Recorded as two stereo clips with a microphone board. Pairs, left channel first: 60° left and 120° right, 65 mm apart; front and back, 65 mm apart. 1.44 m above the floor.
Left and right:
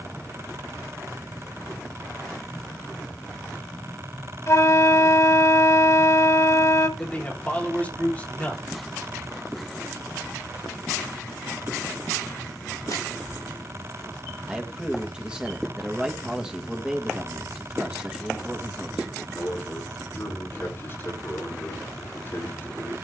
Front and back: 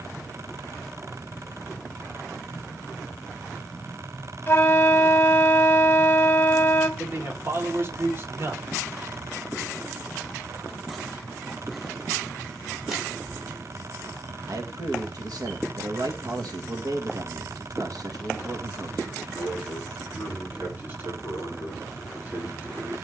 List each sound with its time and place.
4.5 s a flute: 45° left, 1.0 m
7.0 s a man speaking: 130° left, 3 m
12.9 s a door slam: 95° left, 7.5 m
14.5 s a man speaking: 160° left, 1.6 m
19.4 s a man speaking: 115° left, 5.5 m